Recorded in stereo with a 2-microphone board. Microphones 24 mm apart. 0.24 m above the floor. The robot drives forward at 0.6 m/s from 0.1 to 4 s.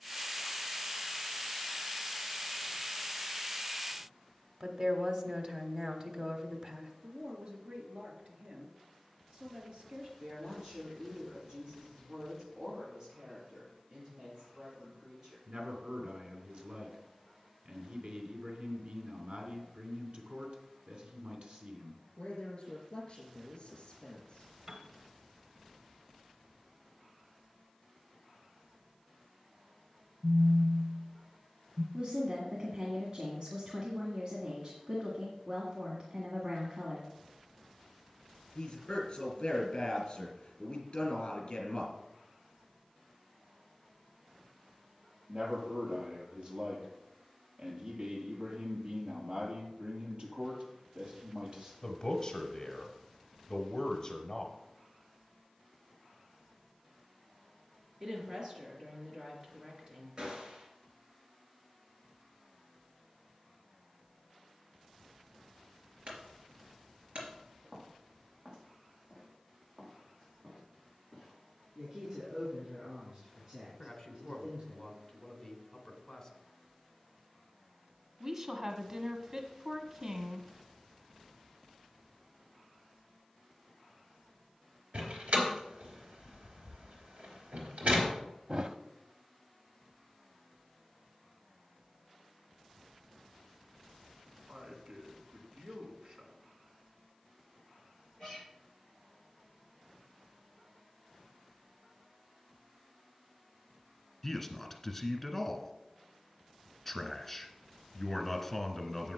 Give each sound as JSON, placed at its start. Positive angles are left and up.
{"t": 4.6, "sound": "a woman speaking", "side_deg": -35, "distance_m": 1.3}
{"t": 7.0, "sound": "a woman speaking", "side_deg": -60, "distance_m": 3.0}
{"t": 10.2, "sound": "a woman speaking", "side_deg": -35, "distance_m": 6.0}
{"t": 15.5, "sound": "a man speaking", "side_deg": -60, "distance_m": 2.5}
{"t": 22.2, "sound": "a man speaking", "side_deg": 45, "distance_m": 5.0}
{"t": 24.7, "sound": "a piano", "side_deg": -30, "distance_m": 1.5}
{"t": 30.2, "sound": "a phone buzzing", "side_deg": -35, "distance_m": 1.7}
{"t": 31.9, "sound": "a woman speaking", "side_deg": -35, "distance_m": 1.9}
{"t": 38.5, "sound": "a man speaking", "side_deg": 40, "distance_m": 3.0}
{"t": 45.3, "sound": "a man speaking", "side_deg": -55, "distance_m": 5.0}
{"t": 51.8, "sound": "a man speaking", "side_deg": 20, "distance_m": 1.1}
{"t": 58.0, "sound": "a woman speaking", "side_deg": -30, "distance_m": 4.0}
{"t": 60.2, "sound": "a gunshot", "side_deg": -45, "distance_m": 2.0}
{"t": 66.1, "sound": "a clunk", "side_deg": -55, "distance_m": 3.5}
{"t": 67.6, "sound": "footsteps", "side_deg": -30, "distance_m": 5.0}
{"t": 71.8, "sound": "a man speaking", "side_deg": -35, "distance_m": 3.0}
{"t": 73.8, "sound": "a man speaking", "side_deg": 20, "distance_m": 1.9}
{"t": 78.2, "sound": "a woman speaking", "side_deg": -20, "distance_m": 1.5}
{"t": 84.9, "sound": "a door slam", "side_deg": -75, "distance_m": 3.0}
{"t": 88.5, "sound": "a thud", "side_deg": -35, "distance_m": 0.6}
{"t": 94.5, "sound": "a man speaking", "side_deg": -55, "distance_m": 2.5}
{"t": 98.2, "sound": "a guitar", "side_deg": 0, "distance_m": 6.0}
{"t": 104.2, "sound": "a man speaking", "side_deg": 5, "distance_m": 1.1}